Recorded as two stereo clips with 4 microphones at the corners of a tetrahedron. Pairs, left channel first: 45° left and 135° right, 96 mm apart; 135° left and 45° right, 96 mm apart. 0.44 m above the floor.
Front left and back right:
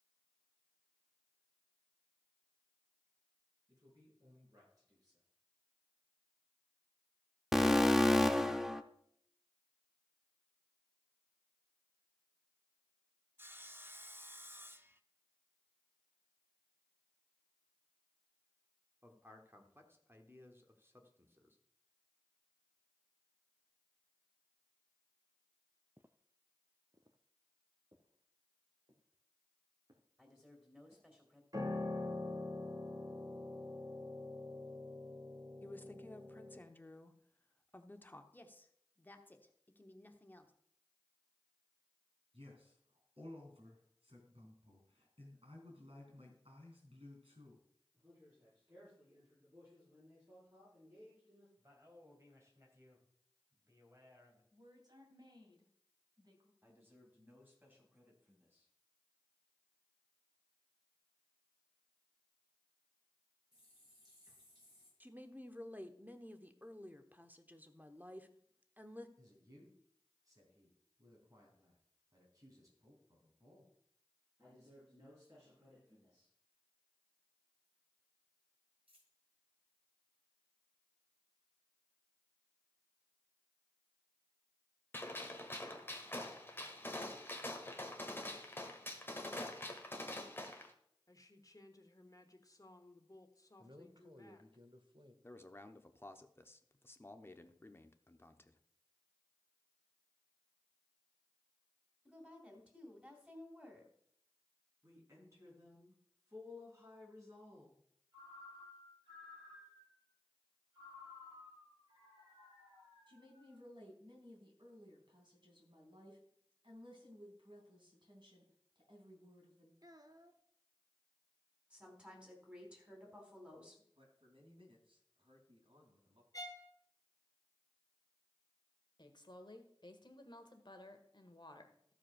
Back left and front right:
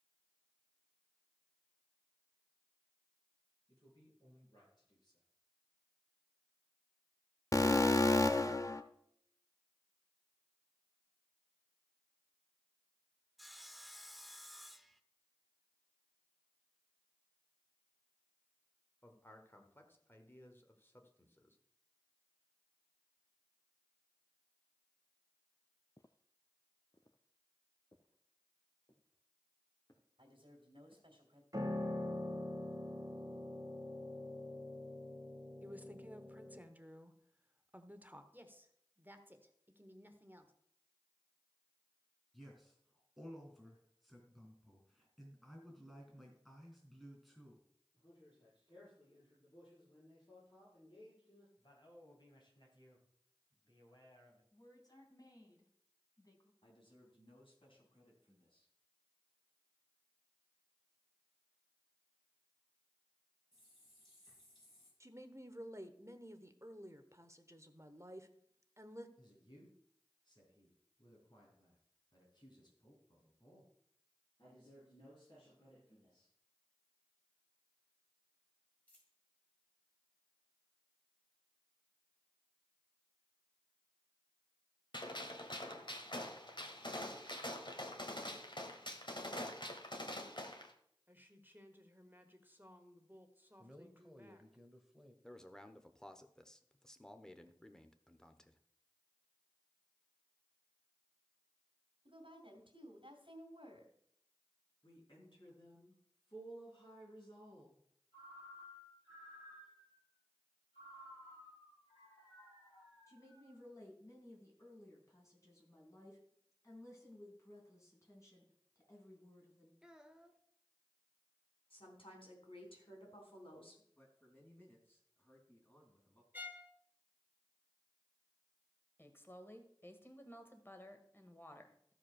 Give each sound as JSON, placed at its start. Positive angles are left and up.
{"t": 3.7, "sound": "a man speaking", "azimuth_deg": 175, "distance_m": 6.0}
{"t": 7.5, "sound": "an alarm", "azimuth_deg": 140, "distance_m": 0.7}
{"t": 13.4, "sound": "sawing", "azimuth_deg": -130, "distance_m": 0.6}
{"t": 19.0, "sound": "a man speaking", "azimuth_deg": 180, "distance_m": 1.4}
{"t": 26.0, "sound": "footsteps", "azimuth_deg": 165, "distance_m": 0.5}
{"t": 30.2, "sound": "a man speaking", "azimuth_deg": -55, "distance_m": 2.5}
{"t": 31.5, "sound": "a piano", "azimuth_deg": -90, "distance_m": 1.7}
{"t": 35.6, "sound": "a woman speaking", "azimuth_deg": 0, "distance_m": 0.8}
{"t": 38.3, "sound": "a woman speaking", "azimuth_deg": -5, "distance_m": 1.1}
{"t": 42.3, "sound": "a man speaking", "azimuth_deg": -140, "distance_m": 3.5}
{"t": 47.9, "sound": "a man speaking", "azimuth_deg": 175, "distance_m": 8.0}
{"t": 51.6, "sound": "a man speaking", "azimuth_deg": 165, "distance_m": 3.0}
{"t": 54.5, "sound": "a woman speaking", "azimuth_deg": 180, "distance_m": 2.5}
{"t": 56.6, "sound": "a man speaking", "azimuth_deg": 155, "distance_m": 4.0}
{"t": 63.5, "sound": "a running tap", "azimuth_deg": 175, "distance_m": 6.5}
{"t": 65.0, "sound": "a woman speaking", "azimuth_deg": -75, "distance_m": 0.9}
{"t": 69.2, "sound": "a man speaking", "azimuth_deg": 175, "distance_m": 3.5}
{"t": 74.4, "sound": "a man speaking", "azimuth_deg": 175, "distance_m": 6.5}
{"t": 78.9, "sound": "a dropped coin", "azimuth_deg": -155, "distance_m": 4.5}
{"t": 84.9, "sound": "a gunshot", "azimuth_deg": 110, "distance_m": 1.4}
{"t": 91.1, "sound": "a woman speaking", "azimuth_deg": 15, "distance_m": 1.2}
{"t": 93.6, "sound": "a man speaking", "azimuth_deg": -130, "distance_m": 1.4}
{"t": 95.2, "sound": "a man speaking", "azimuth_deg": 60, "distance_m": 0.8}
{"t": 102.0, "sound": "a woman speaking", "azimuth_deg": -50, "distance_m": 2.5}
{"t": 104.8, "sound": "a woman speaking", "azimuth_deg": 170, "distance_m": 5.5}
{"t": 108.1, "sound": "a ringtone", "azimuth_deg": 175, "distance_m": 5.0}
{"t": 113.1, "sound": "a woman speaking", "azimuth_deg": -170, "distance_m": 3.5}
{"t": 119.8, "sound": "a child speaking", "azimuth_deg": -120, "distance_m": 1.0}
{"t": 121.7, "sound": "a woman speaking", "azimuth_deg": 150, "distance_m": 4.0}
{"t": 124.0, "sound": "a man speaking", "azimuth_deg": -155, "distance_m": 3.0}
{"t": 126.3, "sound": "a violin", "azimuth_deg": 15, "distance_m": 0.9}
{"t": 129.0, "sound": "a woman speaking", "azimuth_deg": 70, "distance_m": 1.4}